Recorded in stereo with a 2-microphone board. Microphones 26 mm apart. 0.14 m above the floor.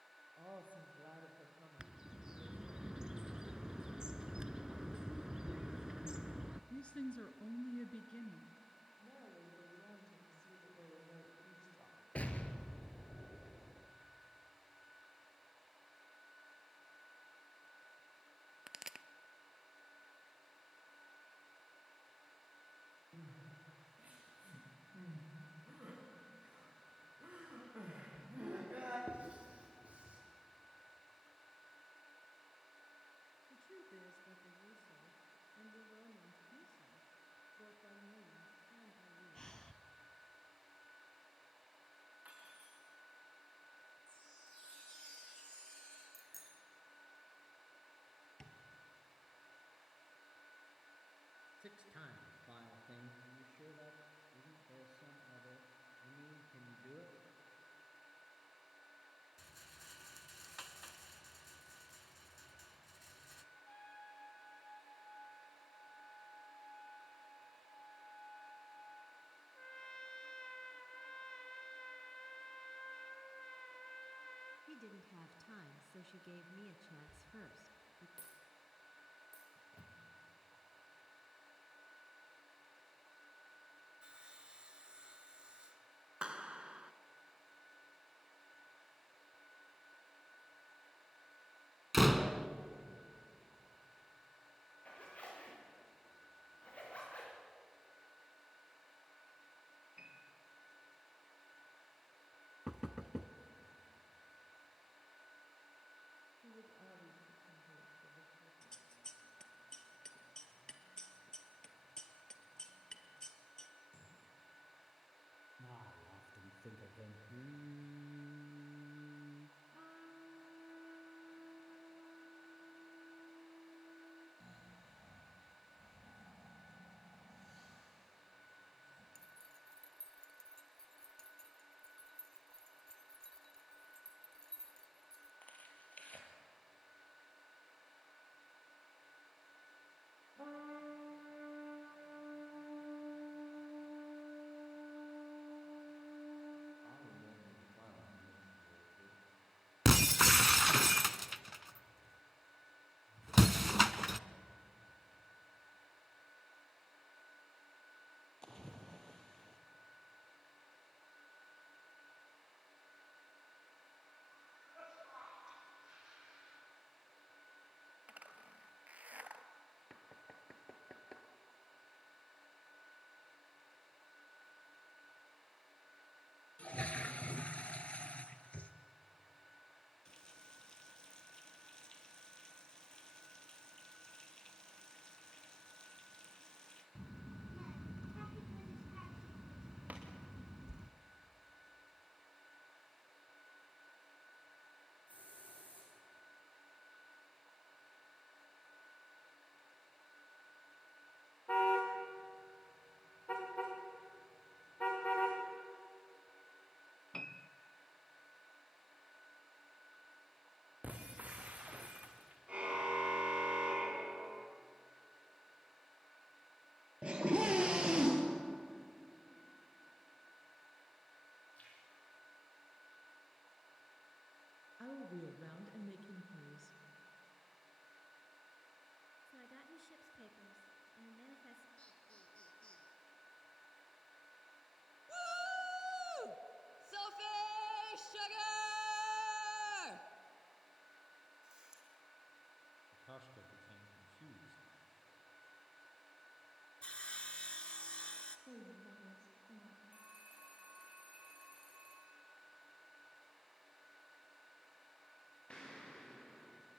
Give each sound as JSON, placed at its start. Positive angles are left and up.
{"t": 0.4, "sound": "a woman speaking", "side_deg": -70, "distance_m": 3.5}
{"t": 1.8, "sound": "a bird", "side_deg": -25, "distance_m": 0.8}
{"t": 6.7, "sound": "a woman speaking", "side_deg": 40, "distance_m": 1.4}
{"t": 9.0, "sound": "a woman speaking", "side_deg": 20, "distance_m": 6.5}
{"t": 12.2, "sound": "an explosion", "side_deg": 60, "distance_m": 2.0}
{"t": 18.7, "sound": "a pop", "side_deg": -15, "distance_m": 0.6}
{"t": 23.1, "sound": "crying", "side_deg": -65, "distance_m": 7.5}
{"t": 29.1, "sound": "writing", "side_deg": -50, "distance_m": 5.5}
{"t": 33.5, "sound": "a woman speaking", "side_deg": 20, "distance_m": 2.5}
{"t": 39.3, "sound": "breathing", "side_deg": 25, "distance_m": 1.4}
{"t": 42.2, "sound": "cutlery clinking", "side_deg": -75, "distance_m": 7.5}
{"t": 44.1, "sound": "a chime", "side_deg": 45, "distance_m": 8.0}
{"t": 46.1, "sound": "a bicycle bell", "side_deg": 0, "distance_m": 5.0}
{"t": 48.4, "sound": "tapping", "side_deg": 20, "distance_m": 2.5}
{"t": 51.6, "sound": "a man speaking", "side_deg": -35, "distance_m": 2.5}
{"t": 53.2, "sound": "a man speaking", "side_deg": -20, "distance_m": 2.5}
{"t": 59.4, "sound": "a rattle", "side_deg": 0, "distance_m": 0.9}
{"t": 63.5, "sound": "a trumpet", "side_deg": 65, "distance_m": 5.0}
{"t": 69.5, "sound": "a trumpet", "side_deg": 35, "distance_m": 1.5}
{"t": 74.7, "sound": "a woman speaking", "side_deg": 5, "distance_m": 1.2}
{"t": 77.1, "sound": "a dropped coin", "side_deg": 5, "distance_m": 4.5}
{"t": 79.5, "sound": "a microwave", "side_deg": -50, "distance_m": 3.0}
{"t": 84.0, "sound": "sawing", "side_deg": -30, "distance_m": 1.6}
{"t": 86.2, "sound": "a clap", "side_deg": -40, "distance_m": 1.0}
{"t": 91.9, "sound": "a door slam", "side_deg": -5, "distance_m": 1.1}
{"t": 94.8, "sound": "a zipper", "side_deg": 60, "distance_m": 8.0}
{"t": 100.0, "sound": "a piano", "side_deg": -45, "distance_m": 2.5}
{"t": 102.7, "sound": "knocking", "side_deg": -20, "distance_m": 1.0}
{"t": 106.4, "sound": "a woman speaking", "side_deg": -45, "distance_m": 3.0}
{"t": 108.6, "sound": "scissors", "side_deg": 30, "distance_m": 1.9}
{"t": 113.9, "sound": "a dropped coin", "side_deg": 45, "distance_m": 10.0}
{"t": 115.6, "sound": "a man speaking", "side_deg": -20, "distance_m": 3.0}
{"t": 117.3, "sound": "singing", "side_deg": -55, "distance_m": 1.0}
{"t": 119.7, "sound": "a trumpet", "side_deg": -40, "distance_m": 1.6}
{"t": 124.4, "sound": "snoring", "side_deg": 0, "distance_m": 4.5}
{"t": 129.2, "sound": "keys jangling", "side_deg": 15, "distance_m": 1.4}
{"t": 135.4, "sound": "tearing paper", "side_deg": 55, "distance_m": 3.5}
{"t": 140.4, "sound": "a trumpet", "side_deg": -85, "distance_m": 7.0}
{"t": 146.8, "sound": "a man speaking", "side_deg": -25, "distance_m": 6.5}
{"t": 149.8, "sound": "breaking glass", "side_deg": 0, "distance_m": 0.6}
{"t": 158.4, "sound": "a splash", "side_deg": 30, "distance_m": 2.0}
{"t": 164.3, "sound": "a cough", "side_deg": -20, "distance_m": 7.0}
{"t": 168.1, "sound": "a zipper", "side_deg": -65, "distance_m": 1.1}
{"t": 169.9, "sound": "knocking", "side_deg": 20, "distance_m": 1.7}
{"t": 176.6, "sound": "a toilet flushing", "side_deg": 55, "distance_m": 1.0}
{"t": 180.1, "sound": "a running tap", "side_deg": 35, "distance_m": 2.0}
{"t": 186.9, "sound": "a child speaking", "side_deg": -25, "distance_m": 0.8}
{"t": 189.9, "sound": "a pop", "side_deg": -70, "distance_m": 4.0}
{"t": 195.1, "sound": "a hiss", "side_deg": 75, "distance_m": 9.0}
{"t": 201.5, "sound": "a car horn", "side_deg": 55, "distance_m": 6.0}
{"t": 207.1, "sound": "a piano", "side_deg": 30, "distance_m": 0.6}
{"t": 210.8, "sound": "breaking glass", "side_deg": -70, "distance_m": 3.5}
{"t": 212.5, "sound": "a car horn", "side_deg": -40, "distance_m": 10.0}
{"t": 217.0, "sound": "a scream", "side_deg": -45, "distance_m": 2.5}
{"t": 221.6, "sound": "a splash", "side_deg": 55, "distance_m": 5.5}
{"t": 224.8, "sound": "a woman speaking", "side_deg": 5, "distance_m": 2.0}
{"t": 229.3, "sound": "a woman speaking", "side_deg": 0, "distance_m": 2.0}
{"t": 231.8, "sound": "laughter", "side_deg": 45, "distance_m": 2.5}
{"t": 235.1, "sound": "a shout", "side_deg": -25, "distance_m": 1.1}
{"t": 241.4, "sound": "a camera shutter", "side_deg": -30, "distance_m": 4.0}
{"t": 242.9, "sound": "a man speaking", "side_deg": 0, "distance_m": 3.5}
{"t": 246.8, "sound": "sawing", "side_deg": 35, "distance_m": 1.4}
{"t": 248.5, "sound": "a woman speaking", "side_deg": 25, "distance_m": 4.0}
{"t": 249.9, "sound": "a phone ringing", "side_deg": -75, "distance_m": 6.5}
{"t": 255.5, "sound": "an explosion", "side_deg": 35, "distance_m": 8.0}